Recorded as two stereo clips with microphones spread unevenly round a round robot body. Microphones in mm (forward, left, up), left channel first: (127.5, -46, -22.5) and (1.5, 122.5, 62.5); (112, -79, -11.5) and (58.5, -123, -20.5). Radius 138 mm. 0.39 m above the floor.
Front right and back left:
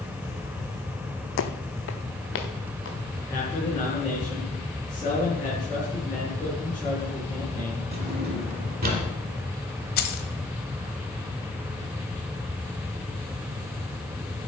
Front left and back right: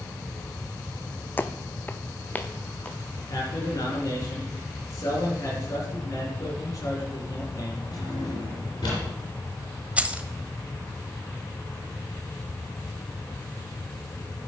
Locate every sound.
1.4 s footsteps: 20° right, 1.1 m; by 3.0 s 25° right, 3 m
3.3 s a man speaking: 10° left, 4 m
7.9 s a drawer: 80° left, 3.5 m
10.0 s keys jangling: 70° right, 1.1 m